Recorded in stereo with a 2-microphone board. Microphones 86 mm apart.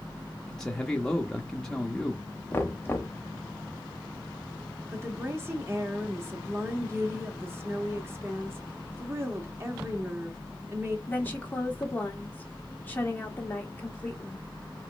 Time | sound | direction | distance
0.5 | a man speaking | 5° left (ahead or behind) | 0.6 m
2.5 | knocking | 25° left (ahead or behind) | 1.0 m
4.9 | a woman speaking | 30° right (ahead or behind) | 1.2 m
11.1 | a woman speaking | 20° left (ahead or behind) | 1.6 m